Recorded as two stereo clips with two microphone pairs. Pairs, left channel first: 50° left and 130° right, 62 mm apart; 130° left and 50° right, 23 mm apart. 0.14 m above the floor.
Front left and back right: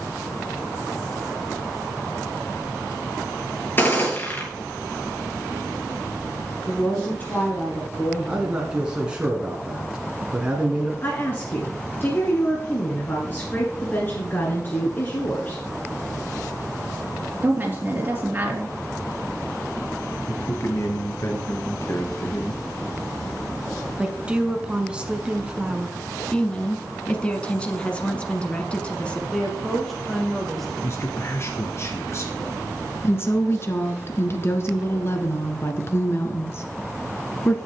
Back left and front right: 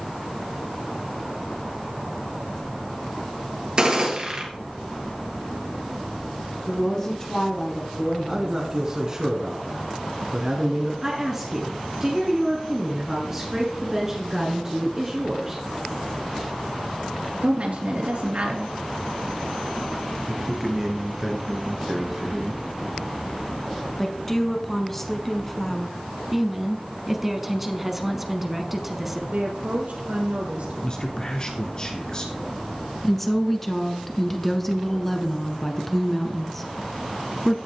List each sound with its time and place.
3.8 s a gunshot: straight ahead, 3 m
6.7 s a woman speaking: 90° left, 1.8 m
8.3 s a man speaking: 75° right, 1.4 m
11.0 s a woman speaking: 10° left, 1.7 m
17.4 s a woman speaking: 70° right, 3.5 m
20.3 s a man speaking: 25° left, 1.8 m
24.0 s a woman speaking: 175° right, 1.1 m
26.3 s a woman speaking: 25° left, 1.1 m
29.3 s a woman speaking: 35° right, 3.5 m
30.8 s a man speaking: 85° left, 1.6 m
33.0 s a woman speaking: 55° left, 1.3 m